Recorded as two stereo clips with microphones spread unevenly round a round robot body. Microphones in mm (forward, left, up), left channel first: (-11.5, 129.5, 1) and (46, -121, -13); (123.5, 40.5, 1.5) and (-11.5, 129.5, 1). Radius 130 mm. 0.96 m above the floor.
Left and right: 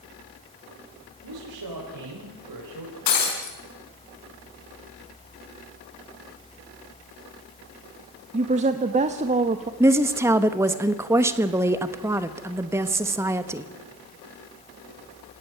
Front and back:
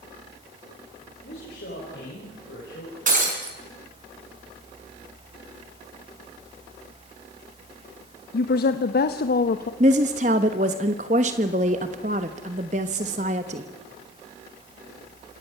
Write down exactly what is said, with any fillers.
Mister Shaw came for a short You present the best of all Rep- Missus Talbot was unquestionably a product of the best society.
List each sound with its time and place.
1.2 s a man speaking: 85° right, 4 m; by 3.0 s 70° right, 6 m
3.1 s breaking glass: 110° left, 5.5 m
8.3 s a woman speaking: 15° right, 1.0 m
9.8 s a woman speaking: 155° right, 0.9 m